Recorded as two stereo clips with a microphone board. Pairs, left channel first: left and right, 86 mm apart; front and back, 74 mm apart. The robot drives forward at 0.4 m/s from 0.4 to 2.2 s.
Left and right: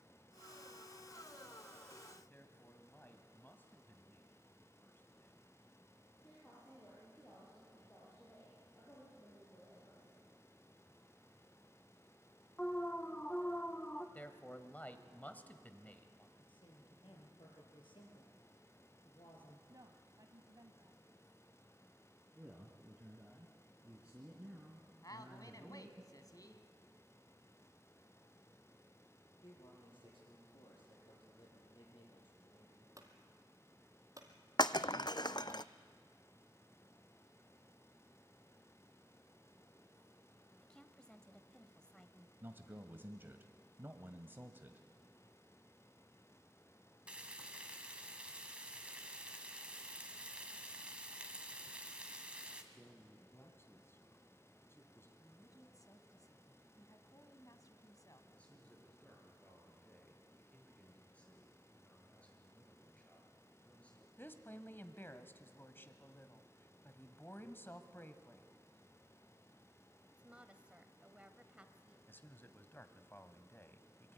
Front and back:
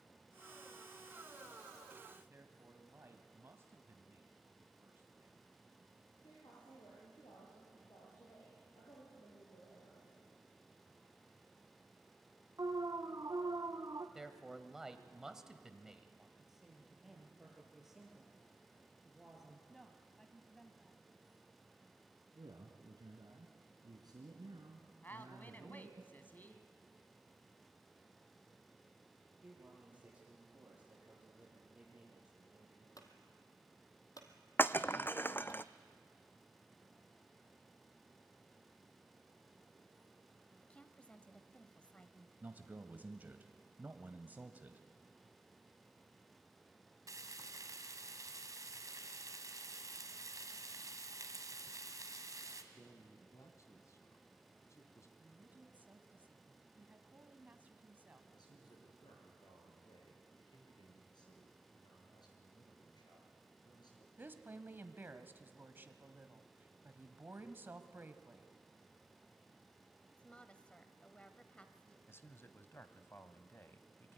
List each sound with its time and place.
2.3 s a man speaking: 145° left, 1.5 m
6.2 s a woman speaking: 25° left, 7 m
12.6 s an alarm: 155° left, 1.1 m
14.2 s a man speaking: 110° left, 1.5 m
16.4 s a man speaking: 95° left, 5.5 m
19.7 s a woman speaking: 80° right, 1.4 m
22.4 s a man speaking: 165° right, 2.5 m
25.0 s a man speaking: 60° left, 2 m
29.4 s a man speaking: 110° left, 8 m
33.0 s a clunk: 40° right, 2.5 m
34.6 s breaking glass: 60° left, 0.7 m
40.6 s a woman speaking: 30° left, 0.9 m
42.4 s a man speaking: 135° right, 1.2 m
47.1 s frying: 165° right, 1.9 m
52.7 s a man speaking: 35° left, 2.5 m
55.2 s a woman speaking: 120° left, 1.7 m
58.3 s a man speaking: 15° left, 6 m
64.2 s a woman speaking: 135° left, 1.4 m
70.2 s a woman speaking: 40° right, 1.4 m
72.1 s a man speaking: 40° left, 1.3 m